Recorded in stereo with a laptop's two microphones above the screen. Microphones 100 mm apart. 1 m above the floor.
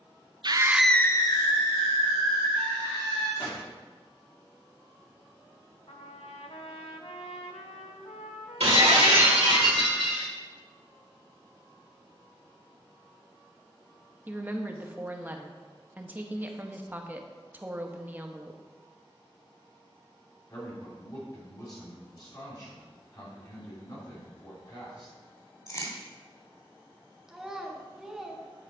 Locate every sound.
0.4 s a scream: 50° right (ahead or behind), 0.5 m; by 3.3 s 65° left (ahead or behind), 3 m
3.4 s a gunshot: 55° left (ahead or behind), 1.9 m
5.9 s a trumpet: 80° left, 0.7 m
8.6 s breaking glass: 80° right, 1.6 m
14.3 s a woman speaking: 20° right (ahead or behind), 1.0 m
20.5 s a man speaking: 45° left (ahead or behind), 2.5 m
25.7 s a crack: 35° left (ahead or behind), 2 m
27.3 s a child speaking: 5° right (ahead or behind), 0.9 m